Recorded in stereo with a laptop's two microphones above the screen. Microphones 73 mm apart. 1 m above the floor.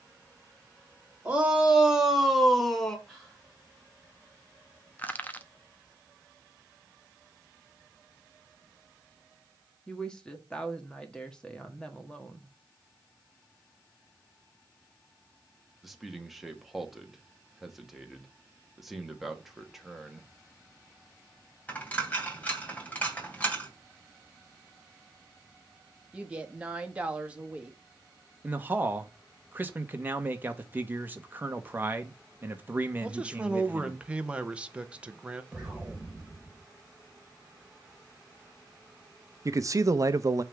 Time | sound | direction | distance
1.2 | a shout | 20° right (ahead or behind) | 2 m
3.1 | whispering | 5° left (ahead or behind) | 5 m
5.0 | crushing | 20° left (ahead or behind) | 0.7 m
9.9 | a woman speaking | 10° left (ahead or behind) | 1.5 m
15.8 | a man speaking | 5° right (ahead or behind) | 1.3 m
21.7 | a dropped coin | 20° left (ahead or behind) | 2.5 m
26.1 | a woman speaking | 15° right (ahead or behind) | 1.7 m
28.4 | a man speaking | 25° right (ahead or behind) | 1.3 m
33.0 | a man speaking | 15° right (ahead or behind) | 0.9 m
35.5 | an explosion | 5° right (ahead or behind) | 4.5 m
39.5 | a man speaking | 40° right (ahead or behind) | 0.9 m